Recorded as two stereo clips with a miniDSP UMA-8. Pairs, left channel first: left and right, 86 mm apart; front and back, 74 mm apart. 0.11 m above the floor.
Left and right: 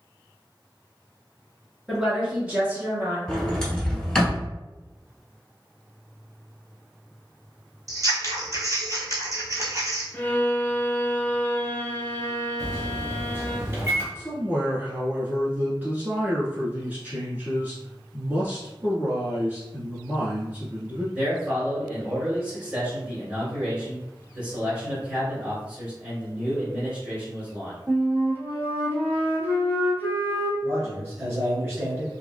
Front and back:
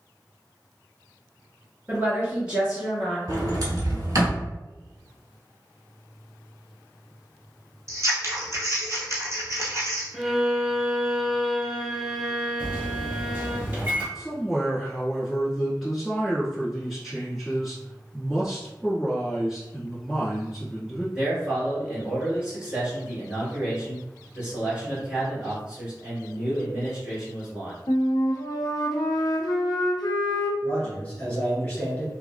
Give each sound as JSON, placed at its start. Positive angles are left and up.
{"t": 1.9, "sound": "a woman speaking", "azimuth_deg": -175, "distance_m": 1.6}
{"t": 3.3, "sound": "a sliding door", "azimuth_deg": 170, "distance_m": 1.0}
{"t": 7.9, "sound": "scissors", "azimuth_deg": -135, "distance_m": 0.8}
{"t": 10.1, "sound": "a violin", "azimuth_deg": 105, "distance_m": 0.5}
{"t": 12.6, "sound": "a microwave", "azimuth_deg": -130, "distance_m": 1.8}
{"t": 14.2, "sound": "a man speaking", "azimuth_deg": -105, "distance_m": 1.1}
{"t": 21.1, "sound": "a man speaking", "azimuth_deg": -135, "distance_m": 1.8}
{"t": 27.9, "sound": "a flute", "azimuth_deg": -25, "distance_m": 0.8}
{"t": 30.6, "sound": "a man speaking", "azimuth_deg": -55, "distance_m": 1.6}